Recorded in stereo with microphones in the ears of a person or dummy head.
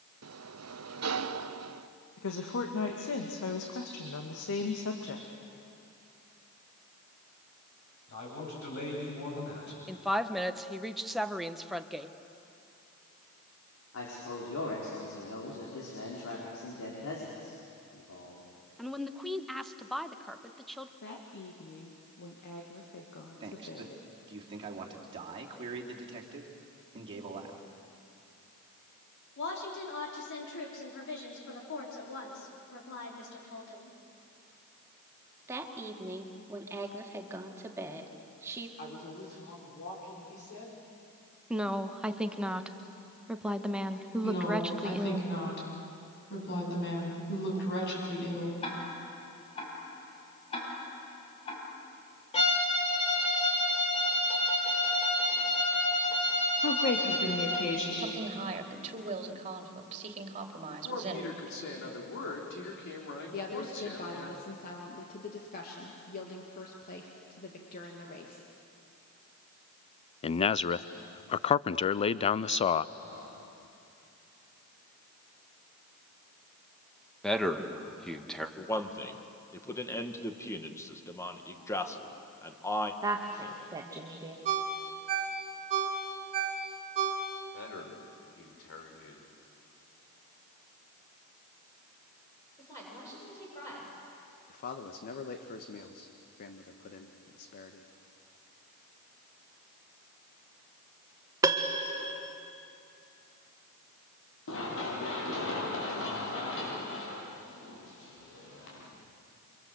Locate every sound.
0.2 s a sliding door: 80° right, 0.8 m
2.2 s a woman speaking: 75° left (ahead or behind), 1.9 m
8.1 s a man speaking: 55° left (ahead or behind), 8.5 m
9.9 s a woman speaking: centre (ahead or behind), 1.2 m
13.9 s a man speaking: 90° left, 4.5 m
18.8 s a woman speaking: centre (ahead or behind), 1.2 m
21.0 s a woman speaking: 60° left (ahead or behind), 2.0 m
23.4 s a man speaking: 30° right (ahead or behind), 3 m
29.4 s a woman speaking: 65° left (ahead or behind), 4.5 m
35.5 s a woman speaking: 15° right (ahead or behind), 2.5 m
38.8 s a woman speaking: 50° left (ahead or behind), 5 m
41.5 s a woman speaking: 5° right (ahead or behind), 1.3 m
44.2 s a woman speaking: 60° left (ahead or behind), 10 m
48.6 s ticking: 35° left (ahead or behind), 6 m
52.3 s a violin: 35° left (ahead or behind), 3.5 m
56.6 s a woman speaking: 40° left (ahead or behind), 2 m
58.0 s a woman speaking: 35° right (ahead or behind), 3 m
60.7 s a man speaking: 65° left (ahead or behind), 4 m
63.3 s a woman speaking: 50° left (ahead or behind), 2.5 m
70.2 s a man speaking: 35° left (ahead or behind), 0.6 m
77.2 s a man speaking: 5° left (ahead or behind), 1.7 m
78.6 s a man speaking: 15° left (ahead or behind), 1.9 m
83.0 s a woman speaking: 20° right (ahead or behind), 1.5 m
84.5 s a ringtone: 40° right (ahead or behind), 3 m
87.5 s a man speaking: 80° left, 5.5 m
92.6 s a woman speaking: 15° left (ahead or behind), 7.5 m
94.5 s a man speaking: 50° left (ahead or behind), 1.4 m
101.4 s a piano: 20° right (ahead or behind), 1.4 m
104.5 s running footsteps: 75° left (ahead or behind), 8.5 m